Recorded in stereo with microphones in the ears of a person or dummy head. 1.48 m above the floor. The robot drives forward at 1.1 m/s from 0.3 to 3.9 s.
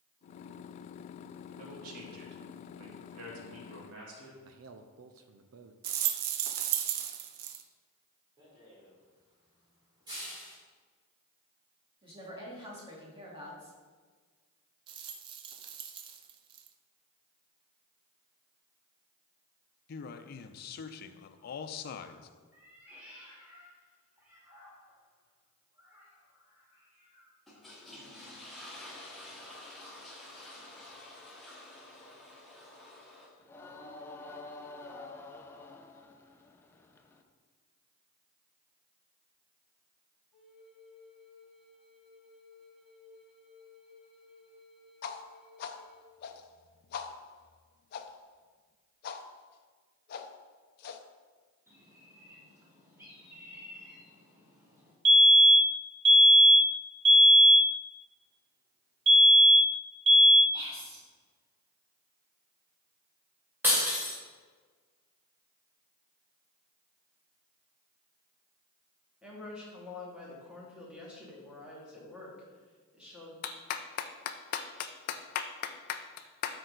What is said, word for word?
I will change it. Are you prepared to meet your master? I yell at bolts from the boat. Good day, Luke. There's never any housebreaking hereabouts. Here I am searching on all sides. Ambush come along by the cornfield yesterday where I was at work. It showed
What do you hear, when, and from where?
1.6 s a man speaking: 45° right (ahead or behind), 2.5 m; by 4.3 s 70° right (ahead or behind), 2 m
4.5 s a man speaking: 65° right (ahead or behind), 0.5 m
5.8 s a rattle: 50° right (ahead or behind), 0.7 m
8.4 s a rattle: 20° right (ahead or behind), 3.5 m
12.0 s a woman speaking: 25° right (ahead or behind), 2.5 m
14.9 s a rattle: 25° right (ahead or behind), 0.6 m
19.9 s a man speaking: 55° left (ahead or behind), 0.8 m
22.5 s a cat meowing: 10° right (ahead or behind), 2.5 m
27.5 s a toilet flushing: centre (ahead or behind), 1.4 m
33.4 s singing: 10° left (ahead or behind), 0.7 m
40.3 s a flute: 5° right (ahead or behind), 1.7 m
45.0 s a whoosh: 55° left (ahead or behind), 0.7 m
51.7 s a bird: 15° right (ahead or behind), 1.7 m
55.0 s a fire alarm: 30° right (ahead or behind), 0.7 m
60.5 s whispering: 35° right (ahead or behind), 3 m
63.6 s breaking glass: 5° right (ahead or behind), 1.7 m
69.2 s a woman speaking: 5° right (ahead or behind), 2.5 m
73.4 s a clap: 55° left (ahead or behind), 0.6 m